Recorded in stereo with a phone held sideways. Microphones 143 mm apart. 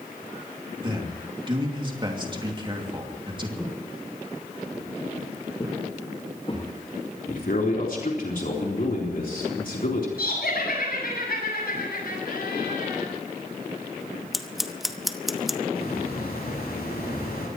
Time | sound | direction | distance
0.8 | a man speaking | 30° right (ahead or behind) | 2.5 m
3.6 | footsteps | centre (ahead or behind) | 5.5 m
7.3 | a man speaking | 65° left (ahead or behind) | 4 m
10.2 | laughter | 90° left | 9 m
14.3 | scissors | centre (ahead or behind) | 0.9 m
15.8 | a hiss | 85° left | 6 m